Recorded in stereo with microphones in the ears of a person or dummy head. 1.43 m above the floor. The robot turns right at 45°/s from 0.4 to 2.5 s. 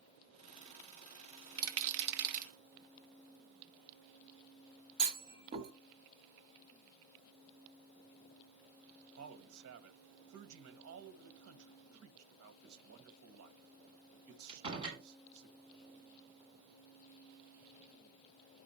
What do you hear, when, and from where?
1.6 s a rattle: 85° right, 1.2 m; by 2.5 s 50° right (ahead or behind), 1.2 m
5.0 s a clunk: 45° right (ahead or behind), 1.5 m
9.2 s a man speaking: 80° right, 1.7 m
14.5 s a door slam: 35° right (ahead or behind), 7 m